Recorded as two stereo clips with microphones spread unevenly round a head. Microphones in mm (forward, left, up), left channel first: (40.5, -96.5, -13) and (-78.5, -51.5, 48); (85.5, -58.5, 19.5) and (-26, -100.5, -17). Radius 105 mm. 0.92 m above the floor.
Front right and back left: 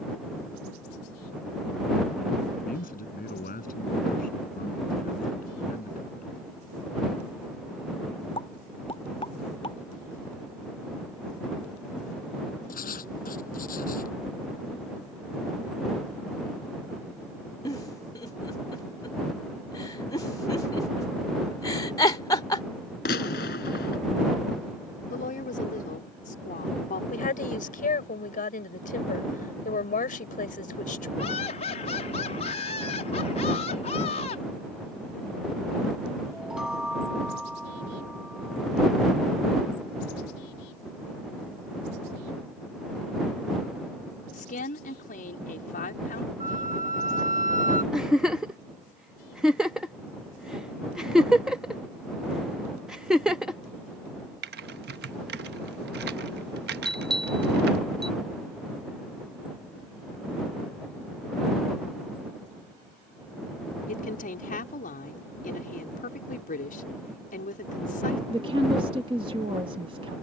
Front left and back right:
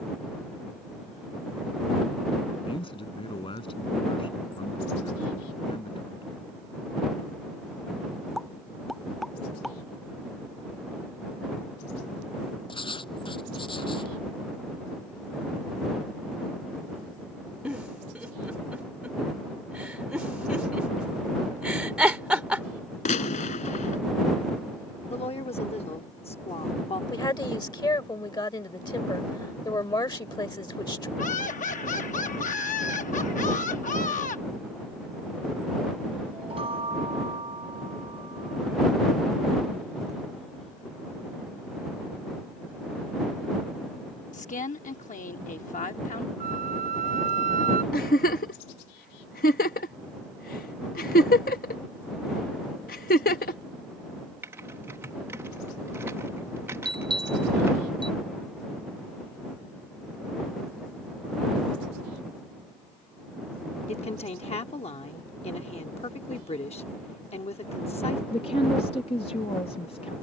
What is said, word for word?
Things that have made a lasting impression upon me are necessary. The lawyer was a little squab. We had to use care when we got into the timber. There were marshy places which... Skin and clean a five pound... It contained half a line in a hand perfectly British and with a concise... The candlestick is yours, Miss Catherine.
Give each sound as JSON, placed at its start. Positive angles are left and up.
{"t": 2.6, "sound": "a man speaking", "azimuth_deg": -20}
{"t": 8.4, "sound": "a pop", "azimuth_deg": -70}
{"t": 12.7, "sound": "writing", "azimuth_deg": -25}
{"t": 17.6, "sound": "a giggle", "azimuth_deg": -80}
{"t": 23.1, "sound": "a gunshot", "azimuth_deg": 20}
{"t": 25.1, "sound": "a woman speaking", "azimuth_deg": -20}
{"t": 27.1, "sound": "a woman speaking", "azimuth_deg": -35}
{"t": 31.2, "sound": "laughter", "azimuth_deg": 5}
{"t": 36.3, "sound": "a chime", "azimuth_deg": -115}
{"t": 44.3, "sound": "a woman speaking", "azimuth_deg": 0}
{"t": 46.4, "sound": "a flute", "azimuth_deg": 180}
{"t": 47.9, "sound": "a giggle", "azimuth_deg": 65}
{"t": 54.4, "sound": "typing on a keyboard", "azimuth_deg": 130}
{"t": 56.9, "sound": "a bell", "azimuth_deg": -110}
{"t": 63.9, "sound": "a woman speaking", "azimuth_deg": -20}
{"t": 68.3, "sound": "a woman speaking", "azimuth_deg": 85}